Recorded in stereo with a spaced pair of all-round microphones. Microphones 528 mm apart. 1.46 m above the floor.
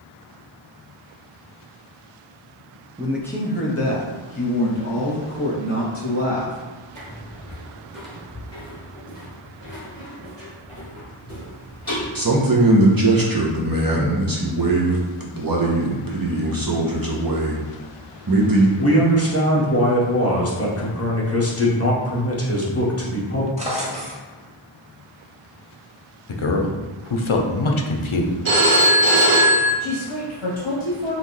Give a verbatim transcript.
When the king heard that, he warned all the court not to laugh. Something in the gesture of the man as he waved the bloody and pitying soldiers away made the... We understand why it was that Copernicus did not permit his book to be published. The girl, who felt much confused, she screamed for twenty-four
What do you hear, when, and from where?
3.0 s a man speaking: 15° right (ahead or behind), 0.6 m; by 6.6 s 55° left (ahead or behind), 3 m
7.0 s footsteps: 15° right (ahead or behind), 1.7 m; by 12.1 s 30° left (ahead or behind), 3.5 m
12.2 s a man speaking: 40° right (ahead or behind), 0.9 m
18.8 s a man speaking: 25° left (ahead or behind), 1.0 m
23.6 s a drawer: 15° right (ahead or behind), 1.0 m
26.3 s a man speaking: 65° left (ahead or behind), 0.7 m
28.4 s a phone ringing: 60° right (ahead or behind), 1.0 m
29.8 s a woman speaking: 65° left (ahead or behind), 1.0 m